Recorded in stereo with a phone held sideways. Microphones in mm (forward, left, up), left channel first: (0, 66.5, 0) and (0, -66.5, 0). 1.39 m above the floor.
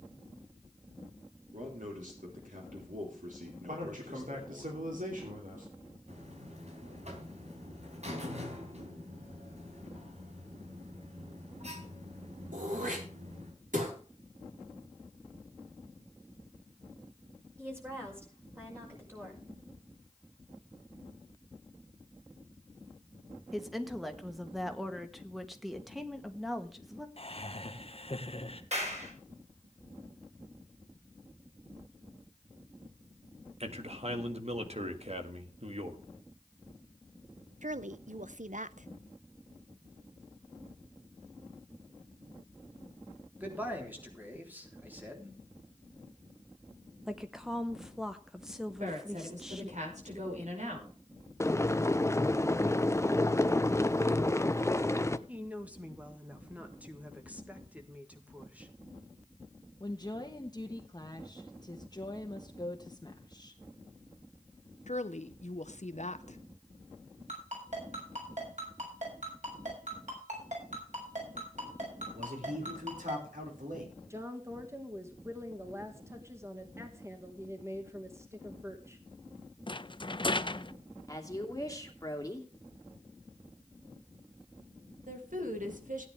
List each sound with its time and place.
1.5 s a man speaking: 70° right (ahead or behind), 3.5 m
3.7 s a man speaking: 80° right, 3 m
6.1 s a buzzer: 55° right (ahead or behind), 3.5 m
12.5 s throat clearing: 75° right (ahead or behind), 4.5 m
17.6 s a woman speaking: 20° right (ahead or behind), 5.5 m
23.5 s a woman speaking: centre (ahead or behind), 1.6 m
27.2 s laughter: 45° left (ahead or behind), 1.6 m
28.7 s a clap: 55° right (ahead or behind), 5.5 m
33.6 s a man speaking: 50° right (ahead or behind), 1.7 m
37.6 s a woman speaking: 65° right (ahead or behind), 0.7 m
43.4 s a man speaking: 15° right (ahead or behind), 3.5 m
47.1 s a woman speaking: 5° right (ahead or behind), 0.7 m
48.8 s a woman speaking: 65° right (ahead or behind), 6 m
51.4 s boiling: 20° left (ahead or behind), 0.6 m
55.3 s a woman speaking: 10° right (ahead or behind), 1.9 m
59.8 s a woman speaking: 30° left (ahead or behind), 1.2 m
64.9 s a woman speaking: 60° left (ahead or behind), 1.1 m
67.3 s a ringtone: 60° right (ahead or behind), 7 m
72.2 s a man speaking: 80° right, 5.5 m
74.1 s a woman speaking: 20° right (ahead or behind), 1.8 m
79.7 s a rattle: 40° left (ahead or behind), 0.5 m
81.1 s a woman speaking: 25° left (ahead or behind), 2.5 m
85.1 s a woman speaking: 80° right, 2.5 m